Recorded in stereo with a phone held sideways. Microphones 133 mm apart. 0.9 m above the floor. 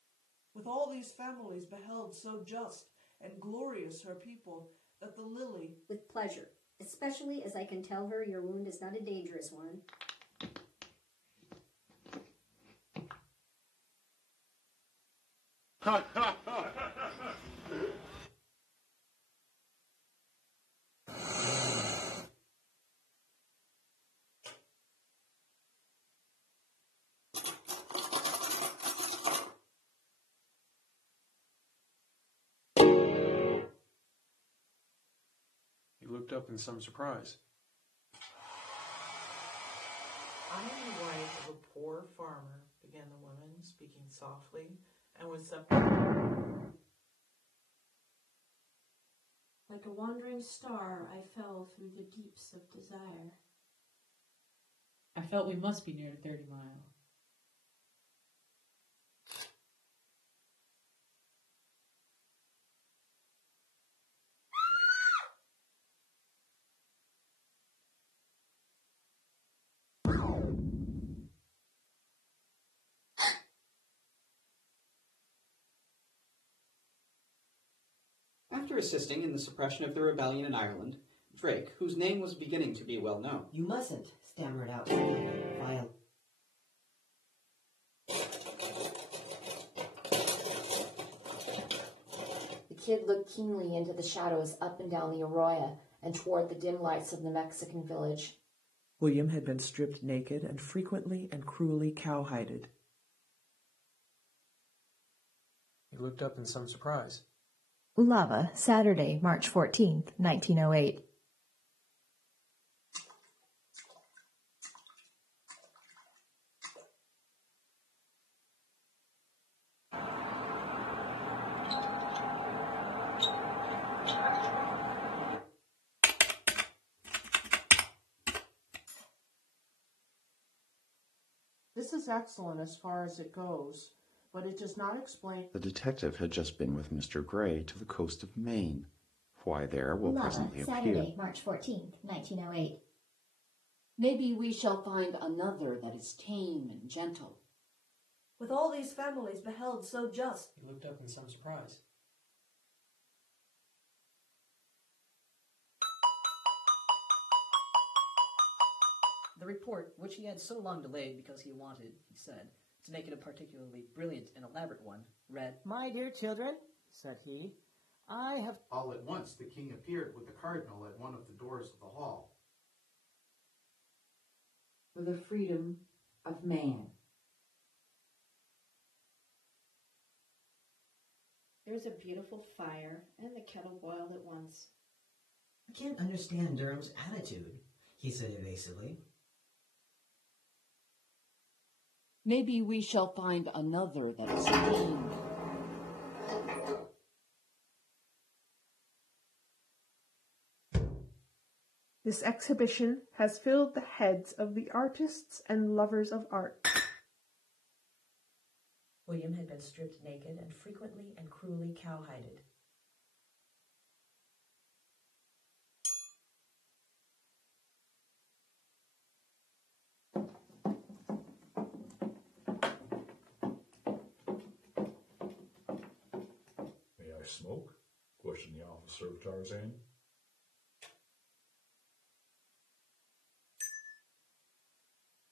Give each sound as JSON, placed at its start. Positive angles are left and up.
{"t": 0.6, "sound": "a woman speaking", "side_deg": -70, "distance_m": 2.5}
{"t": 5.9, "sound": "a woman speaking", "side_deg": 25, "distance_m": 2.0}
{"t": 9.9, "sound": "a crack", "side_deg": 10, "distance_m": 1.3}
{"t": 15.8, "sound": "laughter", "side_deg": -5, "distance_m": 0.8}
{"t": 21.1, "sound": "snoring", "side_deg": -25, "distance_m": 0.7}
{"t": 24.4, "sound": "a squeak", "side_deg": 20, "distance_m": 5.0}
{"t": 27.3, "sound": "cutlery clinking", "side_deg": -50, "distance_m": 1.1}
{"t": 32.8, "sound": "a piano", "side_deg": 55, "distance_m": 0.7}
{"t": 36.0, "sound": "a man speaking", "side_deg": 10, "distance_m": 1.3}
{"t": 38.1, "sound": "a hair dryer", "side_deg": 15, "distance_m": 4.5}
{"t": 40.5, "sound": "a woman speaking", "side_deg": -5, "distance_m": 3.0}
{"t": 45.7, "sound": "an explosion", "side_deg": -25, "distance_m": 1.0}
{"t": 49.7, "sound": "a woman speaking", "side_deg": 35, "distance_m": 4.5}
{"t": 55.2, "sound": "a woman speaking", "side_deg": -65, "distance_m": 2.0}
{"t": 59.3, "sound": "a camera shutter", "side_deg": 30, "distance_m": 1.5}
{"t": 64.5, "sound": "a scream", "side_deg": 10, "distance_m": 4.5}
{"t": 70.0, "sound": "an explosion", "side_deg": 30, "distance_m": 0.8}
{"t": 73.2, "sound": "a gasp", "side_deg": -30, "distance_m": 1.0}
{"t": 78.5, "sound": "a man speaking", "side_deg": -40, "distance_m": 2.0}
{"t": 83.5, "sound": "a man speaking", "side_deg": 40, "distance_m": 4.5}
{"t": 84.9, "sound": "a piano", "side_deg": -80, "distance_m": 1.5}
{"t": 88.1, "sound": "a drawer", "side_deg": -50, "distance_m": 1.7}
{"t": 92.7, "sound": "a woman speaking", "side_deg": -35, "distance_m": 2.0}
{"t": 99.0, "sound": "a woman speaking", "side_deg": -15, "distance_m": 0.8}
{"t": 105.9, "sound": "a man speaking", "side_deg": 25, "distance_m": 0.9}
{"t": 108.0, "sound": "a woman speaking", "side_deg": -20, "distance_m": 0.6}
{"t": 112.9, "sound": "a splash", "side_deg": -30, "distance_m": 1.4}
{"t": 119.9, "sound": "a doorbell", "side_deg": -45, "distance_m": 1.8}
{"t": 126.0, "sound": "typing on a keyboard", "side_deg": -15, "distance_m": 0.9}
{"t": 128.9, "sound": "cutlery clinking", "side_deg": 30, "distance_m": 5.5}
{"t": 131.8, "sound": "a woman speaking", "side_deg": -25, "distance_m": 1.3}
{"t": 135.5, "sound": "a man speaking", "side_deg": 5, "distance_m": 0.7}
{"t": 140.0, "sound": "a woman speaking", "side_deg": -30, "distance_m": 1.4}
{"t": 144.0, "sound": "a woman speaking", "side_deg": -40, "distance_m": 2.0}
{"t": 148.4, "sound": "a woman speaking", "side_deg": 0, "distance_m": 3.0}
{"t": 150.6, "sound": "a man speaking", "side_deg": -85, "distance_m": 2.5}
{"t": 155.8, "sound": "a ringtone", "side_deg": -80, "distance_m": 1.3}
{"t": 159.4, "sound": "a man speaking", "side_deg": -10, "distance_m": 1.7}
{"t": 165.7, "sound": "a man speaking", "side_deg": -25, "distance_m": 0.8}
{"t": 168.7, "sound": "a man speaking", "side_deg": 15, "distance_m": 6.0}
{"t": 174.9, "sound": "a woman speaking", "side_deg": 35, "distance_m": 1.9}
{"t": 181.7, "sound": "a woman speaking", "side_deg": -65, "distance_m": 2.5}
{"t": 185.7, "sound": "a man speaking", "side_deg": 35, "distance_m": 6.0}
{"t": 192.2, "sound": "a woman speaking", "side_deg": 50, "distance_m": 0.5}
{"t": 194.2, "sound": "a sliding door", "side_deg": 15, "distance_m": 4.0}
{"t": 200.7, "sound": "a thud", "side_deg": -10, "distance_m": 3.0}
{"t": 202.1, "sound": "a woman speaking", "side_deg": 20, "distance_m": 0.6}
{"t": 206.6, "sound": "a clink", "side_deg": -10, "distance_m": 0.8}
{"t": 209.1, "sound": "a woman speaking", "side_deg": 0, "distance_m": 3.5}
{"t": 215.8, "sound": "a chime", "side_deg": -70, "distance_m": 3.5}
{"t": 220.2, "sound": "running footsteps", "side_deg": -5, "distance_m": 2.0}
{"t": 227.0, "sound": "a man speaking", "side_deg": 20, "distance_m": 4.0}
{"t": 230.8, "sound": "a squeak", "side_deg": 15, "distance_m": 6.0}
{"t": 233.6, "sound": "a bell", "side_deg": -65, "distance_m": 2.5}